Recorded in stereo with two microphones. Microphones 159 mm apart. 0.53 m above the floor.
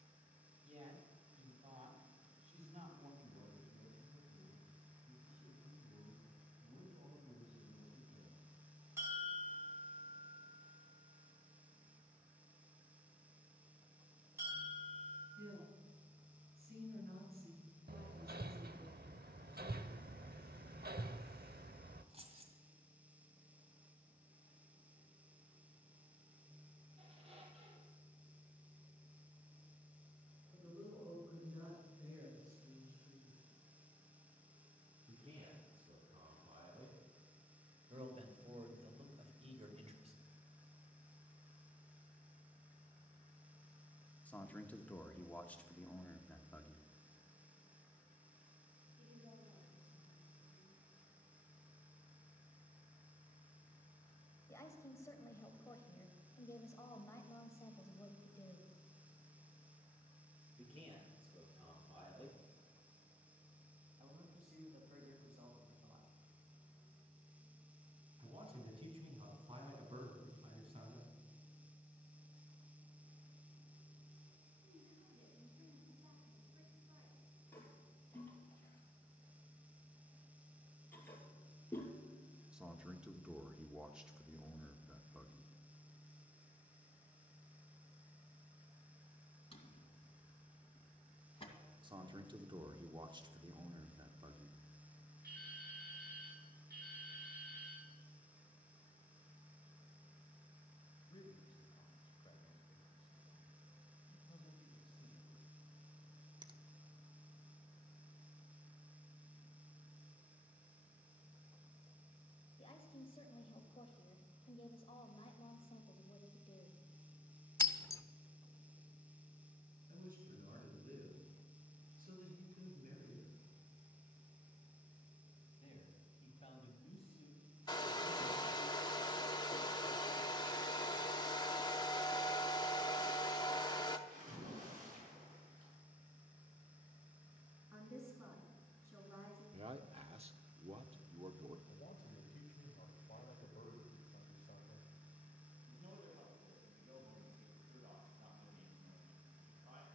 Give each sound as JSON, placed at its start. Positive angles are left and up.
{"t": 0.6, "sound": "a woman speaking", "side_deg": -45, "distance_m": 3.5}
{"t": 3.2, "sound": "a man speaking", "side_deg": -50, "distance_m": 3.0}
{"t": 9.0, "sound": "a bell", "side_deg": -15, "distance_m": 4.0}
{"t": 15.4, "sound": "a woman speaking", "side_deg": -80, "distance_m": 6.0}
{"t": 17.9, "sound": "hammering", "side_deg": -85, "distance_m": 0.6}
{"t": 22.1, "sound": "keys jangling", "side_deg": -40, "distance_m": 1.9}
{"t": 27.0, "sound": "a squeak", "side_deg": -40, "distance_m": 5.5}
{"t": 30.5, "sound": "a woman speaking", "side_deg": -15, "distance_m": 6.5}
{"t": 35.1, "sound": "a man speaking", "side_deg": -40, "distance_m": 4.0}
{"t": 37.9, "sound": "a man speaking", "side_deg": -45, "distance_m": 2.5}
{"t": 44.2, "sound": "a man speaking", "side_deg": 10, "distance_m": 1.0}
{"t": 49.0, "sound": "a woman speaking", "side_deg": -50, "distance_m": 8.0}
{"t": 54.5, "sound": "a woman speaking", "side_deg": 20, "distance_m": 2.0}
{"t": 60.6, "sound": "a man speaking", "side_deg": -35, "distance_m": 8.0}
{"t": 64.0, "sound": "a man speaking", "side_deg": -55, "distance_m": 2.5}
{"t": 68.2, "sound": "a man speaking", "side_deg": -35, "distance_m": 4.5}
{"t": 74.6, "sound": "a woman speaking", "side_deg": -35, "distance_m": 5.5}
{"t": 77.5, "sound": "a toilet flushing", "side_deg": 10, "distance_m": 2.5}
{"t": 82.5, "sound": "a man speaking", "side_deg": -5, "distance_m": 0.9}
{"t": 89.5, "sound": "a drawer", "side_deg": 35, "distance_m": 2.5}
{"t": 91.8, "sound": "a man speaking", "side_deg": -30, "distance_m": 1.0}
{"t": 95.2, "sound": "dripping", "side_deg": -80, "distance_m": 8.0}
{"t": 101.1, "sound": "a man speaking", "side_deg": 30, "distance_m": 2.0}
{"t": 106.4, "sound": "a finger snap", "side_deg": -30, "distance_m": 0.8}
{"t": 112.6, "sound": "a woman speaking", "side_deg": 35, "distance_m": 2.5}
{"t": 117.6, "sound": "breaking glass", "side_deg": 20, "distance_m": 0.6}
{"t": 119.9, "sound": "a man speaking", "side_deg": -60, "distance_m": 5.0}
{"t": 125.6, "sound": "a man speaking", "side_deg": 40, "distance_m": 3.0}
{"t": 127.7, "sound": "a hair dryer", "side_deg": 25, "distance_m": 0.8}
{"t": 134.1, "sound": "a splash", "side_deg": -60, "distance_m": 7.0}
{"t": 137.7, "sound": "a woman speaking", "side_deg": -15, "distance_m": 5.0}
{"t": 139.5, "sound": "a man speaking", "side_deg": -40, "distance_m": 0.8}
{"t": 141.7, "sound": "a man speaking", "side_deg": 60, "distance_m": 2.5}
{"t": 145.7, "sound": "a man speaking", "side_deg": -65, "distance_m": 2.5}